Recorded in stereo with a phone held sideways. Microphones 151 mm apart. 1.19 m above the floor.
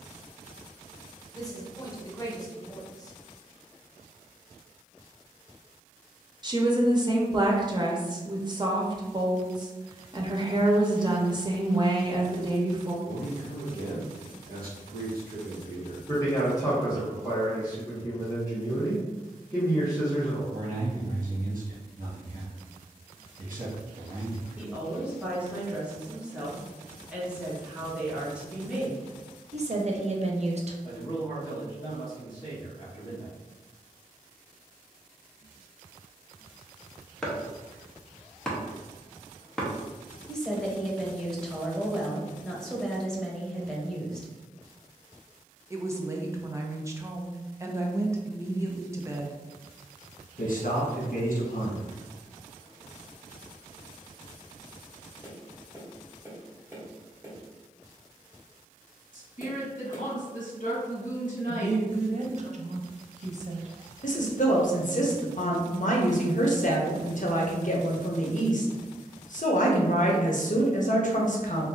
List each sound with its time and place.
1.3 s a woman speaking: 25° left (ahead or behind), 0.8 m
6.4 s a woman speaking: 30° right (ahead or behind), 0.6 m
13.1 s a man speaking: 85° right, 1.2 m
16.1 s a man speaking: 20° left (ahead or behind), 0.8 m
20.5 s a man speaking: 65° right (ahead or behind), 1.4 m
24.6 s a woman speaking: 10° right (ahead or behind), 1.2 m
29.5 s a woman speaking: 45° right (ahead or behind), 0.6 m
30.8 s a man speaking: 25° left (ahead or behind), 1.1 m
37.2 s chopping: 5° left (ahead or behind), 0.7 m
40.3 s a woman speaking: 5° left (ahead or behind), 0.7 m
45.7 s a woman speaking: 20° right (ahead or behind), 0.5 m
50.4 s a man speaking: 60° left (ahead or behind), 1.1 m
55.2 s tapping: 15° right (ahead or behind), 1.3 m
59.1 s a woman speaking: 55° left (ahead or behind), 1.2 m
61.5 s a woman speaking: 50° right (ahead or behind), 0.6 m
64.0 s a woman speaking: 55° left (ahead or behind), 0.7 m